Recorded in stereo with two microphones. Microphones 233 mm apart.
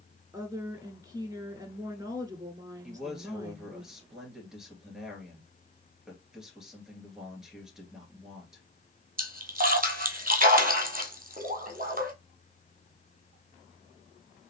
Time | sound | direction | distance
0.3 | a woman speaking | 15° right (ahead or behind) | 1.1 m
2.8 | a man speaking | centre (ahead or behind) | 1.9 m
9.2 | a splash | 40° right (ahead or behind) | 1.3 m